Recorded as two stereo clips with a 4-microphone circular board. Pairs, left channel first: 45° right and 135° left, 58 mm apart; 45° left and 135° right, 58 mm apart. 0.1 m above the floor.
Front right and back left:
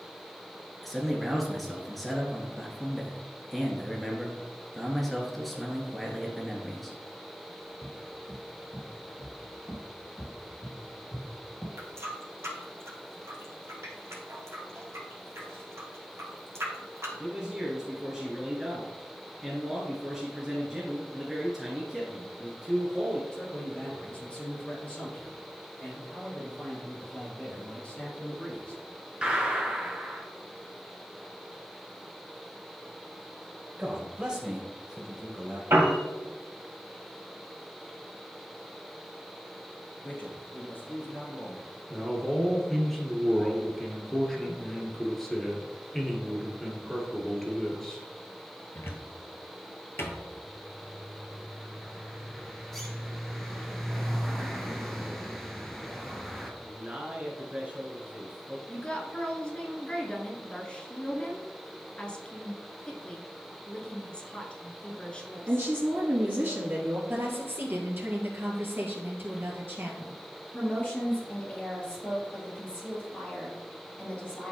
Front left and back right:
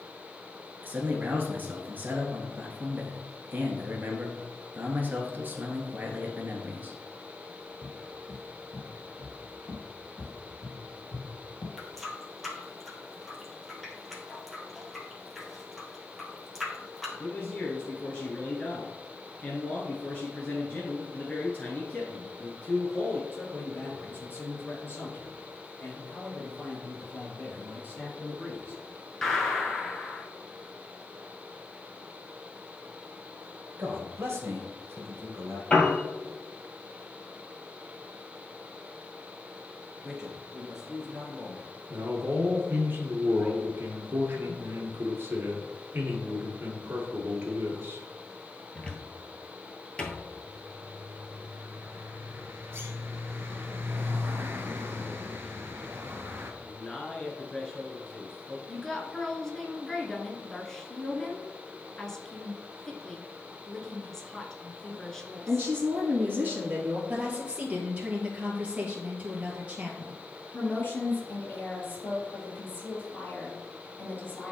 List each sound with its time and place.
0.8 s a man speaking: 135° right, 1.5 m
7.6 s footsteps: 45° right, 2 m; by 11.7 s 5° left, 5 m
11.8 s a running tap: 135° left, 1.8 m
17.2 s a man speaking: 60° left, 1.3 m
23.3 s a man speaking: 15° left, 2.5 m
29.2 s a gunshot: 105° left, 1.3 m
33.8 s a man speaking: 150° right, 2 m
35.7 s a piano: 105° left, 2.5 m
40.0 s a man speaking: 55° right, 1.5 m
41.9 s a man speaking: 130° right, 1.7 m
48.8 s a cupboard door: 20° right, 0.9 m
50.5 s a bird: 130° right, 0.9 m
56.6 s a man speaking: 110° left, 1.3 m
58.7 s a woman speaking: 15° right, 1.1 m
65.5 s a woman speaking: straight behind, 2.5 m
67.1 s a woman speaking: 170° left, 2 m
70.5 s a woman speaking: 15° left, 2.5 m